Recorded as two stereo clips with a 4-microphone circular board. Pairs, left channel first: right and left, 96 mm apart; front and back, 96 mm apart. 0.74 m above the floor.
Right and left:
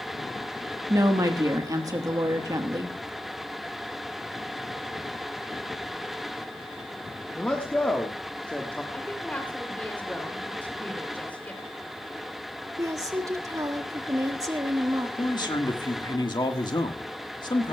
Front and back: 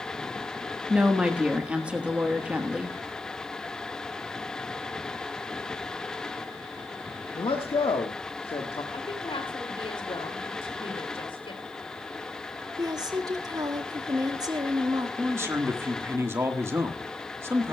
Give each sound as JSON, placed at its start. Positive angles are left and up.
{"t": 0.9, "sound": "a woman speaking", "azimuth_deg": 110, "distance_m": 1.1}
{"t": 7.3, "sound": "a man speaking", "azimuth_deg": -15, "distance_m": 1.3}
{"t": 8.9, "sound": "a woman speaking", "azimuth_deg": -15, "distance_m": 3.0}
{"t": 12.8, "sound": "a woman speaking", "azimuth_deg": 140, "distance_m": 1.4}
{"t": 15.2, "sound": "a man speaking", "azimuth_deg": -120, "distance_m": 1.4}